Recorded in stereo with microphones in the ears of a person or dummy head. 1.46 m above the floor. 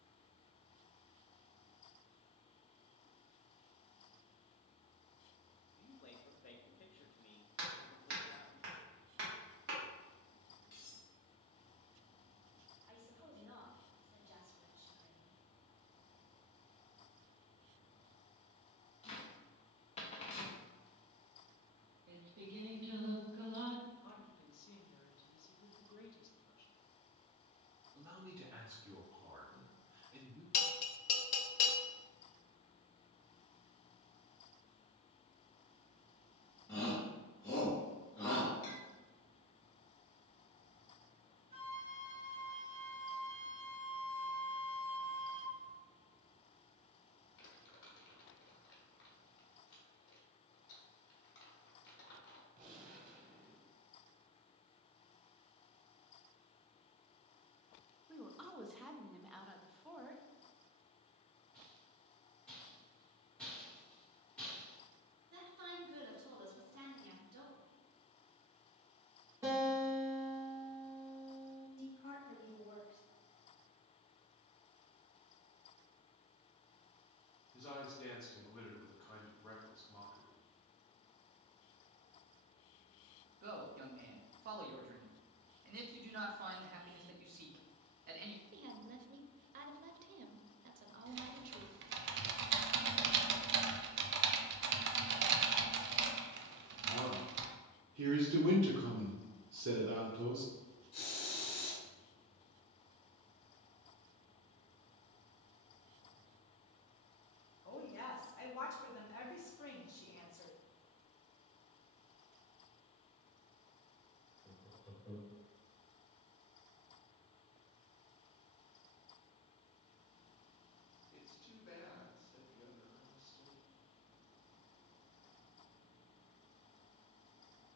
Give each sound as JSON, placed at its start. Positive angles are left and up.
{"t": 5.8, "sound": "a man speaking", "side_deg": 45, "distance_m": 0.6}
{"t": 7.6, "sound": "hammering", "side_deg": -55, "distance_m": 1.0}
{"t": 10.7, "sound": "cutlery clinking", "side_deg": 50, "distance_m": 0.9}
{"t": 12.9, "sound": "a woman speaking", "side_deg": -10, "distance_m": 1.2}
{"t": 19.0, "sound": "a cupboard door", "side_deg": 35, "distance_m": 0.5}
{"t": 22.1, "sound": "singing", "side_deg": -50, "distance_m": 0.9}
{"t": 24.0, "sound": "a woman speaking", "side_deg": 45, "distance_m": 0.7}
{"t": 27.9, "sound": "a man speaking", "side_deg": -25, "distance_m": 1.1}
{"t": 30.5, "sound": "a bell", "side_deg": 45, "distance_m": 0.6}
{"t": 36.7, "sound": "a shout", "side_deg": 20, "distance_m": 1.3}
{"t": 38.6, "sound": "a clink", "side_deg": 55, "distance_m": 0.7}
{"t": 41.5, "sound": "a flute", "side_deg": -25, "distance_m": 1.8}
{"t": 47.4, "sound": "crumpling", "side_deg": 60, "distance_m": 1.1}
{"t": 52.6, "sound": "a gunshot", "side_deg": -45, "distance_m": 0.8}
{"t": 58.1, "sound": "a woman speaking", "side_deg": 0, "distance_m": 0.5}
{"t": 61.5, "sound": "a rattle", "side_deg": 10, "distance_m": 1.8}
{"t": 65.3, "sound": "a woman speaking", "side_deg": -50, "distance_m": 1.3}
{"t": 69.4, "sound": "a guitar", "side_deg": -15, "distance_m": 1.5}
{"t": 71.8, "sound": "a woman speaking", "side_deg": 35, "distance_m": 1.8}
{"t": 77.5, "sound": "a man speaking", "side_deg": 20, "distance_m": 0.8}
{"t": 83.4, "sound": "a man speaking", "side_deg": -45, "distance_m": 0.7}
{"t": 88.5, "sound": "a woman speaking", "side_deg": -50, "distance_m": 0.6}
{"t": 91.1, "sound": "typing on a keyboard", "side_deg": -65, "distance_m": 0.5}
{"t": 96.9, "sound": "a man speaking", "side_deg": -75, "distance_m": 0.9}
{"t": 100.9, "sound": "a hiss", "side_deg": 40, "distance_m": 1.4}
{"t": 107.7, "sound": "a woman speaking", "side_deg": 60, "distance_m": 0.9}
{"t": 114.4, "sound": "laughter", "side_deg": 10, "distance_m": 1.2}
{"t": 121.1, "sound": "a woman speaking", "side_deg": 55, "distance_m": 1.3}